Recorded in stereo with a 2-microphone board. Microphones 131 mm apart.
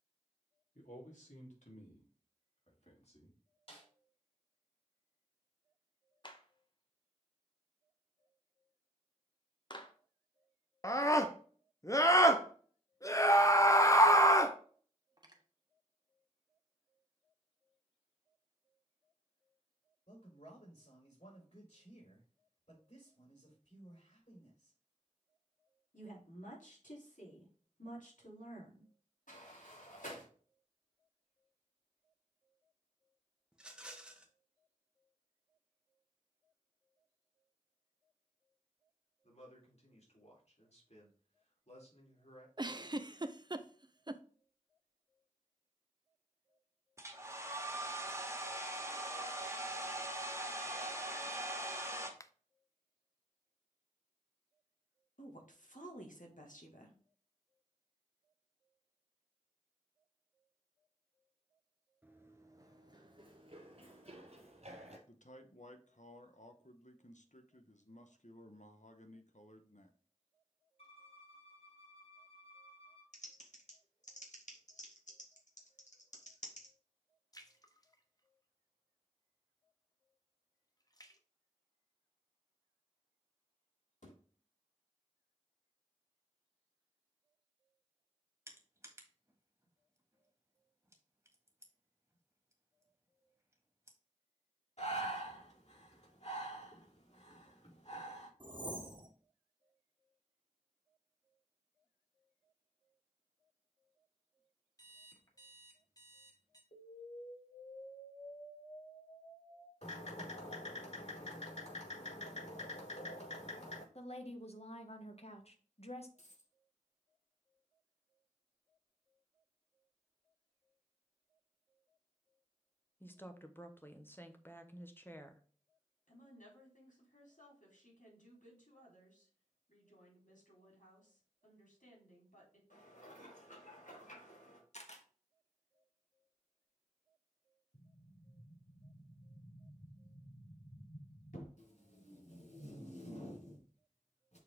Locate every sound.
0.8 s a man speaking: 75° left (ahead or behind), 3.5 m; by 3.4 s 50° left (ahead or behind), 3.5 m
3.7 s a snare drum: 50° left (ahead or behind), 4 m
6.2 s a clap: 35° left (ahead or behind), 1.0 m
10.8 s a scream: 25° left (ahead or behind), 0.6 m
15.2 s cutlery clinking: 30° right (ahead or behind), 1.1 m
20.1 s a man speaking: 60° left (ahead or behind), 4.5 m
25.9 s a woman speaking: 75° left (ahead or behind), 3 m
29.3 s a sliding door: 85° left, 3.5 m
33.5 s a rattle: 5° right (ahead or behind), 1.2 m
39.2 s a man speaking: 55° left (ahead or behind), 3.5 m
42.6 s a giggle: 35° right (ahead or behind), 0.6 m
47.0 s a hair dryer: 20° right (ahead or behind), 1.6 m
52.2 s a finger snap: 25° left (ahead or behind), 0.5 m
55.2 s a woman speaking: 80° left, 1.8 m
62.0 s running footsteps: 15° right (ahead or behind), 1.3 m; by 65.0 s 55° right (ahead or behind), 2.5 m
65.1 s a man speaking: 65° left (ahead or behind), 0.8 m
70.8 s a violin: 50° left (ahead or behind), 1.6 m
73.1 s typing on a keyboard: 65° left (ahead or behind), 1.8 m
77.3 s a splash: 30° left (ahead or behind), 1.0 m
84.0 s a thud: 70° left (ahead or behind), 3 m
88.5 s crushing: 20° right (ahead or behind), 1.8 m
94.8 s breathing: 60° left (ahead or behind), 4.5 m
98.4 s a whoosh: 35° right (ahead or behind), 1.8 m
104.8 s an alarm clock: 30° left (ahead or behind), 1.9 m
106.7 s an explosion: 75° left (ahead or behind), 2.5 m
109.8 s typing on a keyboard: 60° left (ahead or behind), 4.5 m
114.0 s a woman speaking: 55° left (ahead or behind), 1.3 m
116.2 s a dropped coin: 65° left (ahead or behind), 3.5 m
123.0 s a woman speaking: 15° left (ahead or behind), 1.0 m
126.1 s a woman speaking: 80° left, 4 m
132.7 s dishes clattering: 80° left, 3 m
134.7 s a camera shutter: 60° left (ahead or behind), 1.2 m
137.7 s an explosion: 75° left (ahead or behind), 5 m
141.6 s tape being pulled: 60° left (ahead or behind), 3 m